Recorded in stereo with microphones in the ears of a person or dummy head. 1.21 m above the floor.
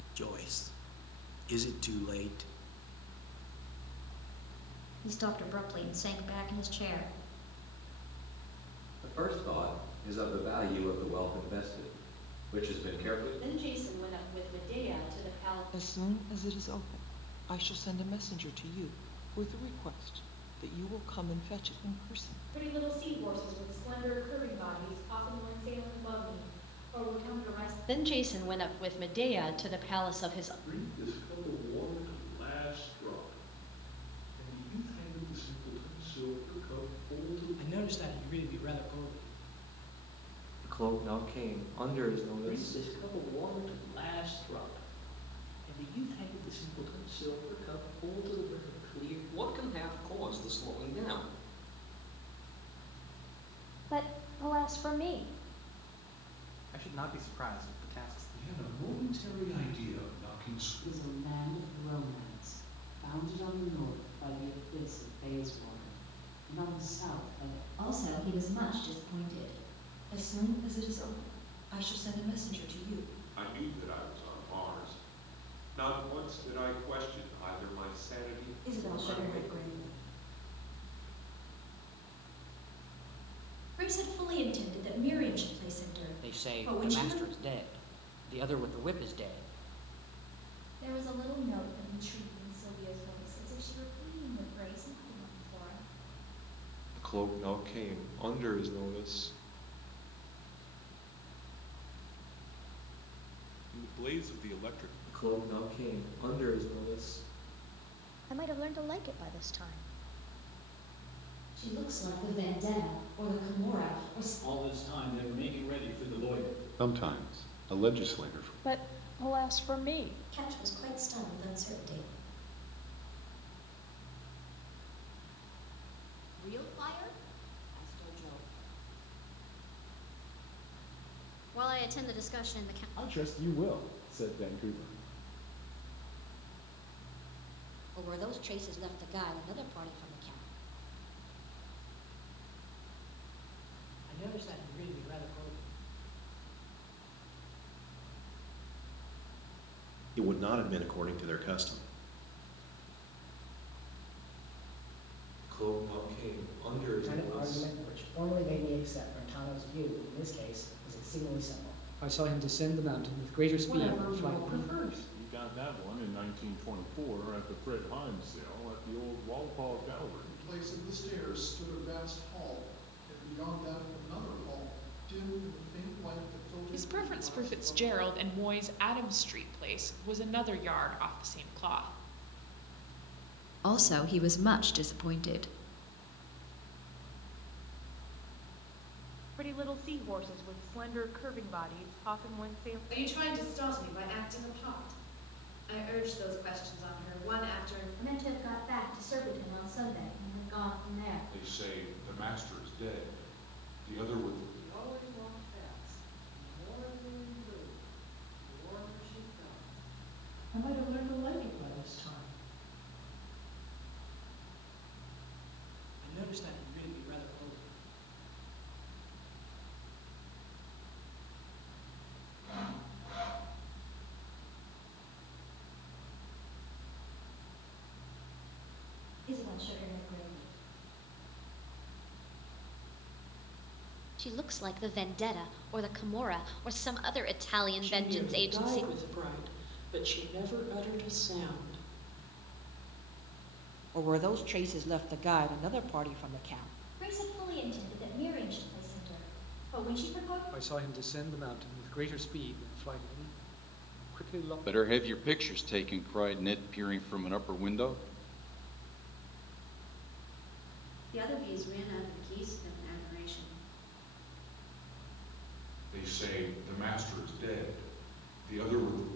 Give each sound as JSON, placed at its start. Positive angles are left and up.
{"t": 0.2, "sound": "a man speaking", "side_deg": 75, "distance_m": 0.7}
{"t": 5.0, "sound": "a woman speaking", "side_deg": 85, "distance_m": 1.6}
{"t": 9.0, "sound": "a man speaking", "side_deg": -20, "distance_m": 6.5}
{"t": 13.4, "sound": "a woman speaking", "side_deg": -40, "distance_m": 4.5}
{"t": 15.7, "sound": "a woman speaking", "side_deg": 30, "distance_m": 0.5}
{"t": 22.5, "sound": "a woman speaking", "side_deg": -35, "distance_m": 4.5}
{"t": 27.9, "sound": "a woman speaking", "side_deg": 5, "distance_m": 1.2}
{"t": 30.6, "sound": "a man speaking", "side_deg": 85, "distance_m": 3.0}
{"t": 37.6, "sound": "a man speaking", "side_deg": 65, "distance_m": 1.7}
{"t": 40.6, "sound": "a man speaking", "side_deg": -10, "distance_m": 1.3}
{"t": 42.5, "sound": "a man speaking", "side_deg": 40, "distance_m": 2.5}
{"t": 49.3, "sound": "a man speaking", "side_deg": 5, "distance_m": 3.0}
{"t": 53.9, "sound": "a woman speaking", "side_deg": 0, "distance_m": 0.8}
{"t": 56.7, "sound": "a man speaking", "side_deg": 15, "distance_m": 0.9}
{"t": 58.3, "sound": "a man speaking", "side_deg": 5, "distance_m": 3.5}
{"t": 60.8, "sound": "a woman speaking", "side_deg": 50, "distance_m": 3.5}
{"t": 67.8, "sound": "a woman speaking", "side_deg": -50, "distance_m": 7.0}
{"t": 70.1, "sound": "a woman speaking", "side_deg": -10, "distance_m": 7.0}
{"t": 73.4, "sound": "a man speaking", "side_deg": -50, "distance_m": 3.0}
{"t": 78.7, "sound": "a woman speaking", "side_deg": -25, "distance_m": 6.0}
{"t": 83.8, "sound": "a woman speaking", "side_deg": -70, "distance_m": 4.0}
{"t": 86.2, "sound": "a man speaking", "side_deg": -30, "distance_m": 0.8}
{"t": 90.8, "sound": "a woman speaking", "side_deg": -50, "distance_m": 1.5}
{"t": 97.0, "sound": "a man speaking", "side_deg": -5, "distance_m": 1.2}
{"t": 103.7, "sound": "a man speaking", "side_deg": 40, "distance_m": 0.8}
{"t": 105.1, "sound": "a man speaking", "side_deg": 75, "distance_m": 1.4}
{"t": 108.3, "sound": "a woman speaking", "side_deg": -15, "distance_m": 0.5}
{"t": 111.6, "sound": "a woman speaking", "side_deg": 30, "distance_m": 6.0}
{"t": 114.4, "sound": "a man speaking", "side_deg": 45, "distance_m": 3.0}
{"t": 116.8, "sound": "a man speaking", "side_deg": -30, "distance_m": 0.6}
{"t": 118.6, "sound": "a woman speaking", "side_deg": 20, "distance_m": 0.7}
{"t": 120.3, "sound": "a woman speaking", "side_deg": -60, "distance_m": 4.0}
{"t": 126.4, "sound": "a woman speaking", "side_deg": 60, "distance_m": 1.5}
{"t": 131.5, "sound": "a woman speaking", "side_deg": 60, "distance_m": 0.7}
{"t": 133.0, "sound": "a man speaking", "side_deg": 35, "distance_m": 0.7}
{"t": 137.9, "sound": "a woman speaking", "side_deg": -30, "distance_m": 1.1}
{"t": 144.1, "sound": "a man speaking", "side_deg": 10, "distance_m": 3.0}
{"t": 150.2, "sound": "a man speaking", "side_deg": -40, "distance_m": 1.0}
{"t": 155.4, "sound": "a man speaking", "side_deg": -45, "distance_m": 3.5}
{"t": 157.0, "sound": "a man speaking", "side_deg": 30, "distance_m": 5.0}
{"t": 162.0, "sound": "a man speaking", "side_deg": -35, "distance_m": 0.9}
{"t": 163.7, "sound": "a woman speaking", "side_deg": -40, "distance_m": 5.5}
{"t": 165.2, "sound": "a man speaking", "side_deg": -25, "distance_m": 0.9}
{"t": 170.2, "sound": "a woman speaking", "side_deg": 5, "distance_m": 7.0}
{"t": 176.7, "sound": "a woman speaking", "side_deg": -50, "distance_m": 1.1}
{"t": 183.6, "sound": "a woman speaking", "side_deg": 70, "distance_m": 0.7}
{"t": 189.4, "sound": "a woman speaking", "side_deg": -5, "distance_m": 0.8}
{"t": 192.9, "sound": "a woman speaking", "side_deg": 55, "distance_m": 4.5}
{"t": 198.0, "sound": "a woman speaking", "side_deg": -55, "distance_m": 4.5}
{"t": 201.3, "sound": "a man speaking", "side_deg": -30, "distance_m": 2.5}
{"t": 204.6, "sound": "a woman speaking", "side_deg": -40, "distance_m": 4.5}
{"t": 210.5, "sound": "a woman speaking", "side_deg": -50, "distance_m": 6.5}
{"t": 216.0, "sound": "a man speaking", "side_deg": -80, "distance_m": 2.0}
{"t": 222.4, "sound": "sawing", "side_deg": 5, "distance_m": 7.0}
{"t": 229.3, "sound": "a woman speaking", "side_deg": -40, "distance_m": 6.0}
{"t": 234.2, "sound": "a woman speaking", "side_deg": 5, "distance_m": 0.6}
{"t": 237.8, "sound": "a woman speaking", "side_deg": -35, "distance_m": 2.5}
{"t": 243.9, "sound": "a woman speaking", "side_deg": -40, "distance_m": 0.5}
{"t": 247.0, "sound": "a woman speaking", "side_deg": 30, "distance_m": 4.0}
{"t": 250.5, "sound": "a man speaking", "side_deg": 5, "distance_m": 0.9}
{"t": 254.7, "sound": "a man speaking", "side_deg": 5, "distance_m": 0.5}
{"t": 261.1, "sound": "a woman speaking", "side_deg": 65, "distance_m": 2.5}
{"t": 265.9, "sound": "a man speaking", "side_deg": -55, "distance_m": 4.0}